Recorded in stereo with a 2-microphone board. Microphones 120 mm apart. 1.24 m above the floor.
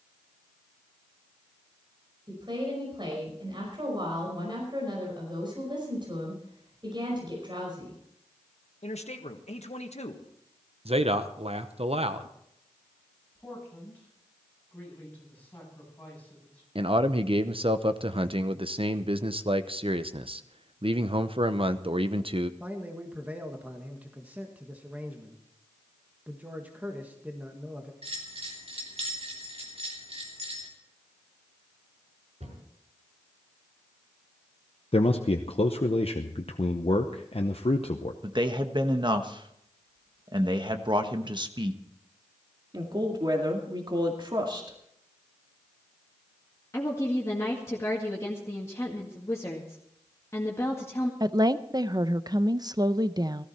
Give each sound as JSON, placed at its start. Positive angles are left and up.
{"t": 2.3, "sound": "a woman speaking", "side_deg": -45, "distance_m": 5.0}
{"t": 8.8, "sound": "a man speaking", "side_deg": 70, "distance_m": 1.5}
{"t": 10.8, "sound": "a man speaking", "side_deg": -60, "distance_m": 1.0}
{"t": 13.3, "sound": "a man speaking", "side_deg": 15, "distance_m": 8.5}
{"t": 16.8, "sound": "a man speaking", "side_deg": -50, "distance_m": 0.8}
{"t": 22.6, "sound": "a man speaking", "side_deg": -15, "distance_m": 1.7}
{"t": 28.0, "sound": "a bell", "side_deg": -65, "distance_m": 3.0}
{"t": 32.4, "sound": "a cupboard door", "side_deg": -80, "distance_m": 7.5}
{"t": 34.9, "sound": "a man speaking", "side_deg": 60, "distance_m": 0.8}
{"t": 38.2, "sound": "a man speaking", "side_deg": -45, "distance_m": 1.2}
{"t": 42.7, "sound": "a woman speaking", "side_deg": -40, "distance_m": 2.0}
{"t": 46.7, "sound": "a woman speaking", "side_deg": 25, "distance_m": 2.0}
{"t": 51.2, "sound": "a woman speaking", "side_deg": -35, "distance_m": 0.6}